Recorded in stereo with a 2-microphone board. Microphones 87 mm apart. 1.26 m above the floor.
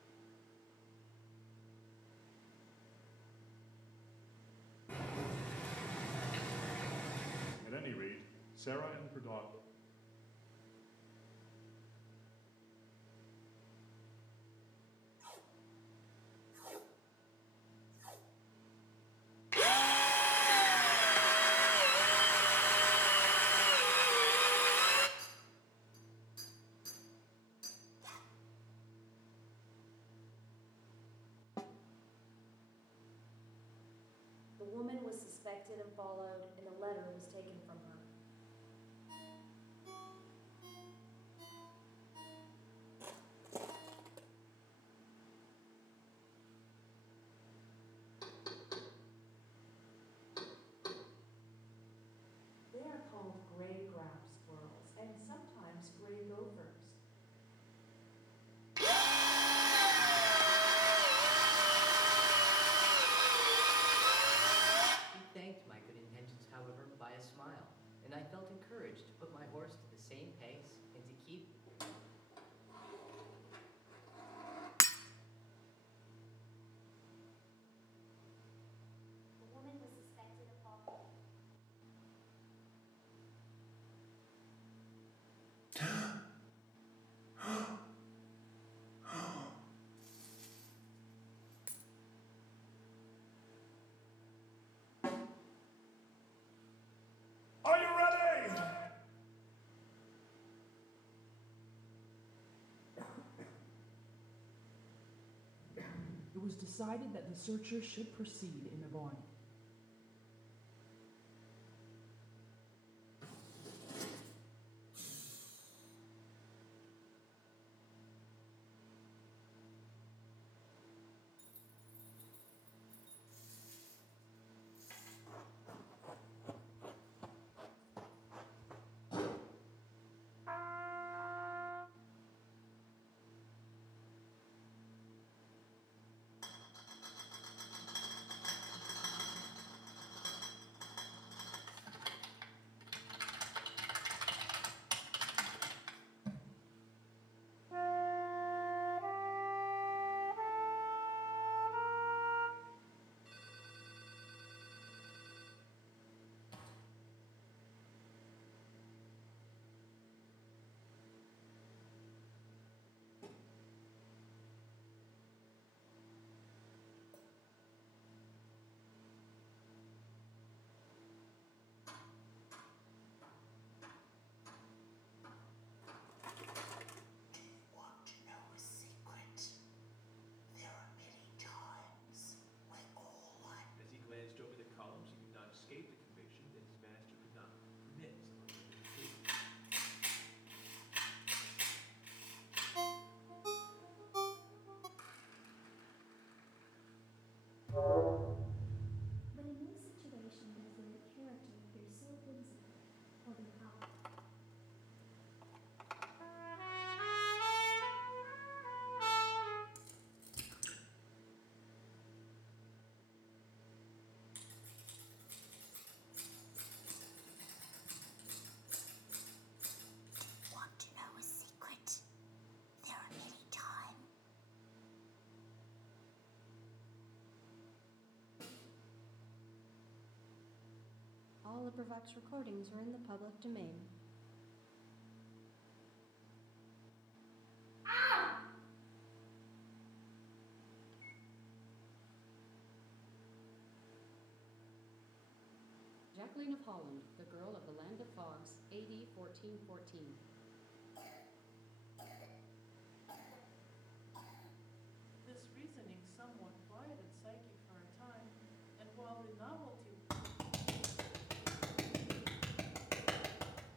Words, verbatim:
At any rate, Sarah and her daughter The woman was suspected and followed, and a letter was taken from her. They are called gray ground squirrels and sometimes gray gophers. Thanked my good intentions, however, by a smile, and I felt encouraged to put my horse to the same pace and to keep The woman was suspected of following. Are you ready? It was decided that the searchers should proceed in a body. Over the columns, he could not escape the conviction that his master could not permit someone to escape. But in this situation, does the character appear so whimsical, overpowered? All LibriVox recordings are in the public domain. Ah! Jacqueline of Holland, the girl of the land of fogs, A D fourteen fourteen. This reasoning somewhat quieted Psyche for a time, and while the novelty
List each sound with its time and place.
4.9 s boiling: 25° left (ahead or behind), 3.5 m
7.6 s a man speaking: 50° left (ahead or behind), 1.8 m
9.5 s a cowbell: 25° right (ahead or behind), 1.5 m
15.2 s tape being pulled: 25° right (ahead or behind), 1.2 m
19.5 s a drill: 25° left (ahead or behind), 0.8 m
25.2 s a clink: 65° left (ahead or behind), 10 m
28.0 s a zipper: 50° right (ahead or behind), 1.9 m
31.6 s a snare drum: 45° left (ahead or behind), 0.7 m
34.6 s a woman speaking: 75° right (ahead or behind), 2.5 m
39.1 s a ringtone: 85° right, 3.5 m
43.0 s footsteps: 25° right (ahead or behind), 1.5 m; by 44.3 s 45° right (ahead or behind), 1.8 m
48.2 s knocking: 65° left (ahead or behind), 3 m
52.7 s a woman speaking: 75° left (ahead or behind), 6 m
58.8 s a drill: 50° right (ahead or behind), 1.1 m
65.1 s a man speaking: 5° left (ahead or behind), 3.5 m
71.7 s keys jangling: 60° left (ahead or behind), 1.9 m
74.8 s breaking glass: 40° left (ahead or behind), 0.5 m
79.4 s a woman speaking: 10° right (ahead or behind), 8.5 m
80.9 s a pop: 55° right (ahead or behind), 4 m
85.7 s a gasp: 20° left (ahead or behind), 3 m
90.0 s a dropped coin: 10° left (ahead or behind), 3.5 m
91.7 s a dropped coin: 20° right (ahead or behind), 1.1 m
95.0 s a snare drum: 30° left (ahead or behind), 2 m
97.6 s a shout: 75° left (ahead or behind), 2.5 m
103.0 s a cough: 80° left, 1.6 m
106.3 s a woman speaking: 35° right (ahead or behind), 1.2 m
113.2 s scissors: 60° left (ahead or behind), 9.5 m
114.9 s laughter: 85° right, 1.4 m
121.4 s keys jangling: 80° left, 3.5 m
123.3 s a dropped coin: 35° left (ahead or behind), 5.5 m
125.3 s running footsteps: 35° left (ahead or behind), 2.5 m; by 128.9 s 10° right (ahead or behind), 3 m
129.1 s a whoosh: 70° left (ahead or behind), 2 m
130.5 s a trumpet: 25° right (ahead or behind), 0.6 m
136.4 s a rattle: 45° left (ahead or behind), 3 m
141.7 s typing on a keyboard: 55° right (ahead or behind), 1.3 m
147.7 s a flute: 40° right (ahead or behind), 1.4 m
153.2 s a ringtone: 5° right (ahead or behind), 6.5 m
156.5 s a gunshot: 60° left (ahead or behind), 1.3 m
163.2 s a thud: 35° left (ahead or behind), 7 m
167.1 s a clink: 60° right (ahead or behind), 3 m
171.9 s tapping: 45° left (ahead or behind), 9 m
175.8 s a drawer: 30° left (ahead or behind), 0.9 m
177.3 s whispering: 50° left (ahead or behind), 3 m
183.8 s a man speaking: 10° left (ahead or behind), 3 m
188.5 s a camera shutter: 15° right (ahead or behind), 9 m
192.8 s a ringtone: 45° right (ahead or behind), 0.6 m
195.0 s a rattle: 60° left (ahead or behind), 3.5 m
197.7 s an alarm: 60° left (ahead or behind), 3.5 m
199.3 s a woman speaking: 15° right (ahead or behind), 2 m
203.8 s a running tap: 5° left (ahead or behind), 1.4 m
206.2 s a trumpet: 85° left, 2.5 m
209.8 s a crack: 60° left (ahead or behind), 3 m
214.3 s scissors: 25° right (ahead or behind), 5 m
220.2 s whispering: 45° right (ahead or behind), 0.5 m
223.1 s a snare drum: 10° right (ahead or behind), 7 m
228.4 s a snare drum: 45° left (ahead or behind), 1.6 m
231.4 s a woman speaking: 75° right (ahead or behind), 1.0 m
237.8 s a shout: 50° right (ahead or behind), 4 m
240.9 s a microwave: 70° right (ahead or behind), 0.9 m
246.1 s a woman speaking: 80° right, 1.3 m
250.9 s a cough: 75° left (ahead or behind), 4 m
255.2 s a woman speaking: centre (ahead or behind), 2.5 m
260.1 s a clap: 35° left (ahead or behind), 2.0 m